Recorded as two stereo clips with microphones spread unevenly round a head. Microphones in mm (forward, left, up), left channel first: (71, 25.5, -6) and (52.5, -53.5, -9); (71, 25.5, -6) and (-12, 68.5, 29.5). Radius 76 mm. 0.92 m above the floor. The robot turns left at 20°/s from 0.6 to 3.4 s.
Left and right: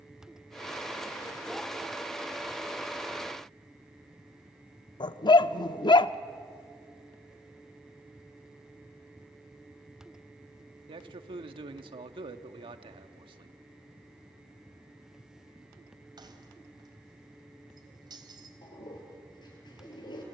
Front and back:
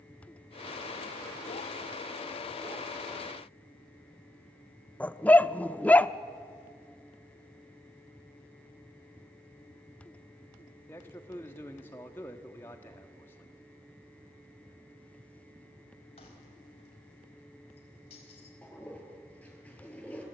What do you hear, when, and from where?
5.0 s a dog barking: 55° left, 0.8 m
10.9 s a man speaking: 95° right, 1.5 m
16.2 s keys jangling: 70° right, 3.5 m
18.6 s a toilet flushing: 50° left, 6.5 m